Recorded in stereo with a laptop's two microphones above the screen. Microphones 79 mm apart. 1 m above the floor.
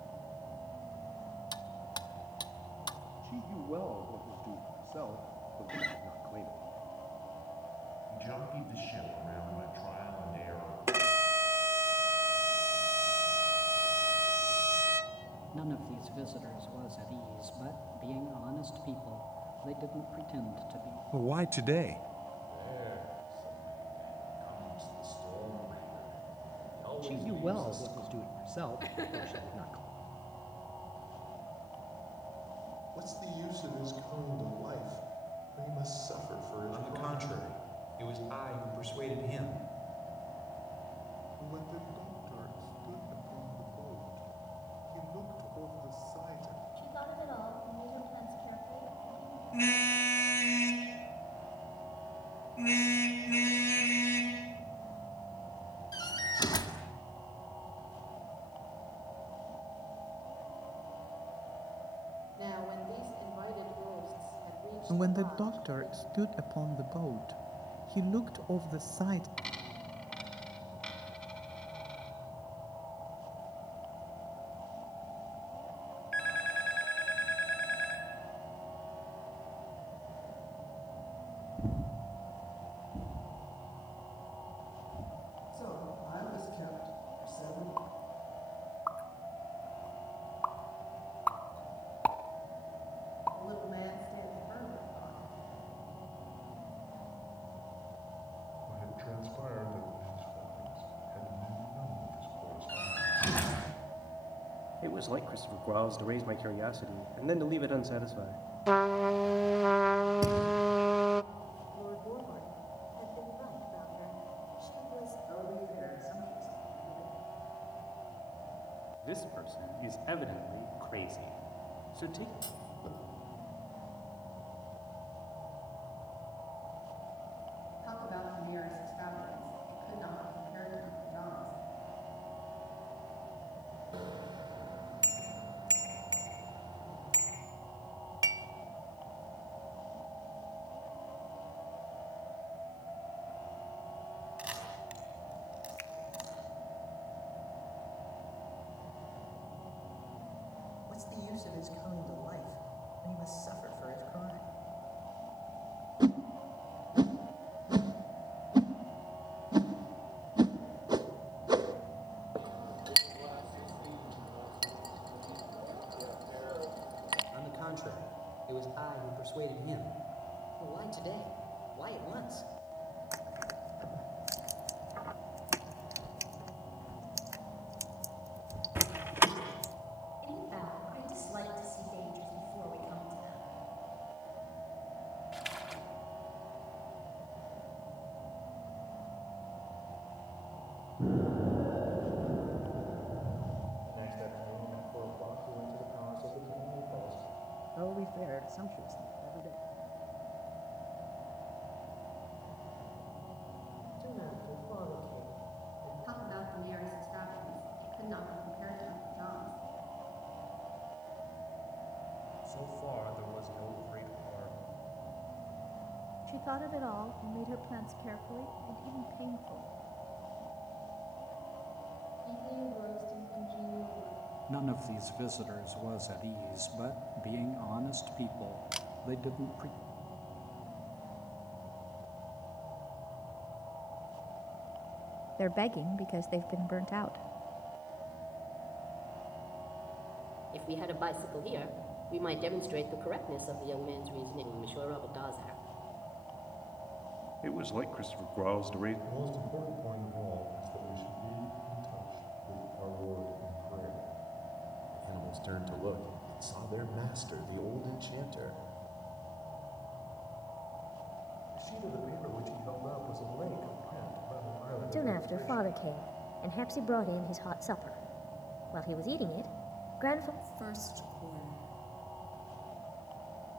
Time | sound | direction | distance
1.5 | cutlery clinking | 70° left (ahead or behind) | 0.9 m
3.2 | a man speaking | 35° right (ahead or behind) | 1.5 m
5.7 | a guitar | 10° left (ahead or behind) | 0.8 m
8.1 | a man speaking | 30° left (ahead or behind) | 6 m
10.9 | a violin | 35° right (ahead or behind) | 0.7 m
15.5 | a man speaking | 15° right (ahead or behind) | 1.3 m
21.1 | a man speaking | 35° right (ahead or behind) | 0.6 m
22.5 | a man speaking | 75° right (ahead or behind) | 5 m
27.0 | a man speaking | 10° right (ahead or behind) | 1.0 m
28.8 | laughter | 50° left (ahead or behind) | 2.5 m
33.0 | a man speaking | 60° right (ahead or behind) | 4.5 m
36.7 | a man speaking | 5° left (ahead or behind) | 5.5 m
41.4 | a man speaking | 55° right (ahead or behind) | 3.5 m
46.8 | a woman speaking | 85° left | 5.5 m
49.5 | a car horn | 30° left (ahead or behind) | 6 m
55.9 | a door slam | 60° left (ahead or behind) | 1.8 m
62.4 | a woman speaking | 75° right (ahead or behind) | 4.5 m
64.9 | a man speaking | 60° right (ahead or behind) | 0.7 m
69.4 | a dropped coin | 10° left (ahead or behind) | 2 m
76.1 | a phone ringing | 15° left (ahead or behind) | 3 m
81.6 | breathing | 35° right (ahead or behind) | 1.8 m
85.5 | a woman speaking | 75° left (ahead or behind) | 7 m
87.8 | a pop | 20° left (ahead or behind) | 1.4 m
93.4 | a woman speaking | 55° left (ahead or behind) | 5 m
98.7 | a man speaking | 20° right (ahead or behind) | 5 m
102.7 | a door slam | 25° left (ahead or behind) | 5 m
104.8 | a man speaking | 65° right (ahead or behind) | 1.8 m
108.7 | a trumpet | centre (ahead or behind) | 0.6 m
110.2 | a thud | 50° right (ahead or behind) | 3.5 m
111.7 | a woman speaking | 60° left (ahead or behind) | 5 m
115.3 | a man speaking | 40° left (ahead or behind) | 10 m
119.0 | a man speaking | 70° left (ahead or behind) | 2.5 m
122.4 | a clunk | 75° left (ahead or behind) | 2 m
127.8 | a woman speaking | 50° left (ahead or behind) | 6.5 m
133.9 | a bicycle bell | 90° right | 2.5 m
138.2 | dishes clattering | 50° right (ahead or behind) | 0.8 m
144.4 | a camera shutter | 15° right (ahead or behind) | 4.5 m
145.8 | a finger snap | 35° left (ahead or behind) | 1.4 m
150.9 | a man speaking | 45° left (ahead or behind) | 6 m
156.0 | a whoosh | 65° right (ahead or behind) | 0.9 m
162.3 | a clink | 75° right (ahead or behind) | 0.9 m
167.3 | a man speaking | 60° right (ahead or behind) | 4 m
170.6 | a man speaking | 65° left (ahead or behind) | 4 m
173.1 | crushing | 40° right (ahead or behind) | 0.5 m
178.8 | a door slam | 30° right (ahead or behind) | 1.4 m
180.2 | a woman speaking | 35° right (ahead or behind) | 5.5 m
185.3 | a splash | centre (ahead or behind) | 1.9 m
191.0 | an explosion | 40° right (ahead or behind) | 8 m
193.9 | a man speaking | 80° right | 4 m
197.8 | a man speaking | 45° right (ahead or behind) | 0.9 m
204.0 | a woman speaking | 75° left (ahead or behind) | 4 m
206.0 | a woman speaking | 60° right (ahead or behind) | 10 m
212.4 | a man speaking | 45° left (ahead or behind) | 4.5 m
216.3 | a woman speaking | 40° right (ahead or behind) | 2 m
222.2 | a woman speaking | 85° left | 6.5 m
224.5 | a man speaking | 40° right (ahead or behind) | 1.2 m
228.7 | a camera shutter | 10° right (ahead or behind) | 0.5 m
235.4 | a woman speaking | 35° left (ahead or behind) | 0.6 m
240.5 | a woman speaking | 20° right (ahead or behind) | 4 m
247.4 | a man speaking | 10° left (ahead or behind) | 2 m
249.1 | a man speaking | 80° right | 4.5 m
254.9 | a man speaking | 85° right | 3 m
261.5 | a man speaking | 45° left (ahead or behind) | 4.5 m
264.9 | a woman speaking | 45° left (ahead or behind) | 1.3 m
270.4 | a woman speaking | 45° right (ahead or behind) | 1.6 m